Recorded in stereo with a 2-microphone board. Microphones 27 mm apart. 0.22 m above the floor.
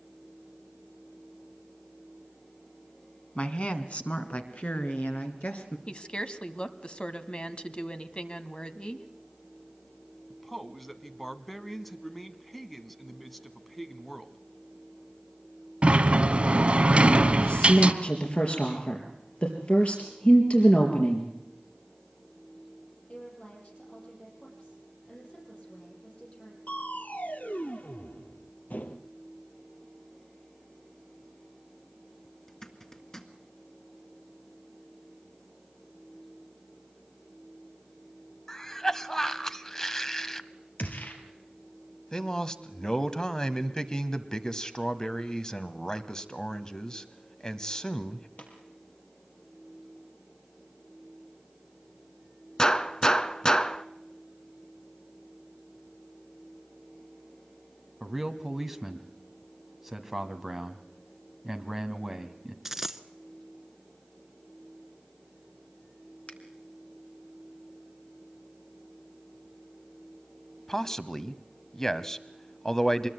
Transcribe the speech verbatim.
My hand smart like fury, and I guess he scarcely looked the sort of man to do anything unworthy. Suppose that the barbarians had remained pagans in the midst of a pagan world. Snatch at the first offer, the first hint of an opening. They were obliged to alter their course, and the simplest way was to turn. They lost no time in picking the biggest strawberries and ripest oranges, and soon a real policeman, said Father Brown, and ran away. Possibly, yes, although I did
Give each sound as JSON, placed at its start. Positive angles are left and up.
{"t": 3.4, "sound": "a woman speaking", "side_deg": 50, "distance_m": 1.9}
{"t": 5.9, "sound": "a woman speaking", "side_deg": 40, "distance_m": 1.3}
{"t": 10.3, "sound": "a man speaking", "side_deg": 5, "distance_m": 1.4}
{"t": 15.8, "sound": "a sliding door", "side_deg": -45, "distance_m": 1.1}
{"t": 17.4, "sound": "a woman speaking", "side_deg": 50, "distance_m": 3.5}
{"t": 23.1, "sound": "a woman speaking", "side_deg": 40, "distance_m": 6.0}
{"t": 26.7, "sound": "crushing", "side_deg": 75, "distance_m": 1.4}
{"t": 32.5, "sound": "a zipper", "side_deg": 20, "distance_m": 2.0}
{"t": 38.5, "sound": "a cough", "side_deg": 15, "distance_m": 1.0}
{"t": 40.8, "sound": "a gunshot", "side_deg": 75, "distance_m": 3.0}
{"t": 42.1, "sound": "a man speaking", "side_deg": 25, "distance_m": 1.2}
{"t": 48.4, "sound": "a pop", "side_deg": 70, "distance_m": 5.0}
{"t": 52.6, "sound": "a gunshot", "side_deg": 25, "distance_m": 0.7}
{"t": 58.0, "sound": "a man speaking", "side_deg": -5, "distance_m": 1.9}
{"t": 62.6, "sound": "a dropped coin", "side_deg": -10, "distance_m": 0.8}
{"t": 66.3, "sound": "a finger snap", "side_deg": 50, "distance_m": 2.0}
{"t": 70.7, "sound": "a man speaking", "side_deg": 15, "distance_m": 1.0}